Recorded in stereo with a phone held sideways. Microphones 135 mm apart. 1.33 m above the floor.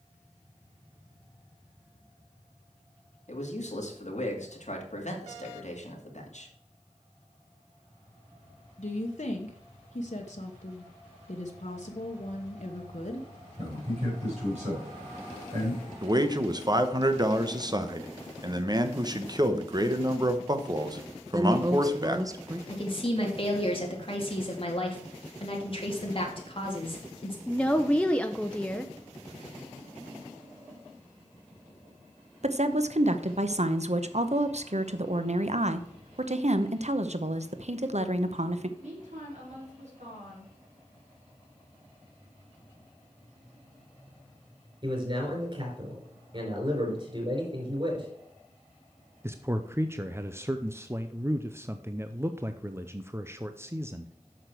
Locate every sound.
3.3 s a man speaking: 65° left (ahead or behind), 2.5 m
8.8 s a woman speaking: 70° left (ahead or behind), 1.0 m
13.6 s a man speaking: 60° right (ahead or behind), 5.5 m
16.0 s a man speaking: 30° right (ahead or behind), 1.0 m
21.3 s a woman speaking: 25° right (ahead or behind), 1.0 m
22.7 s a woman speaking: 45° left (ahead or behind), 2.5 m
27.5 s a woman speaking: 10° left (ahead or behind), 0.6 m
32.4 s a woman speaking: 60° right (ahead or behind), 0.8 m
38.8 s a woman speaking: 65° right (ahead or behind), 4.5 m
44.8 s a man speaking: 40° right (ahead or behind), 4.5 m
49.2 s a man speaking: 20° right (ahead or behind), 0.5 m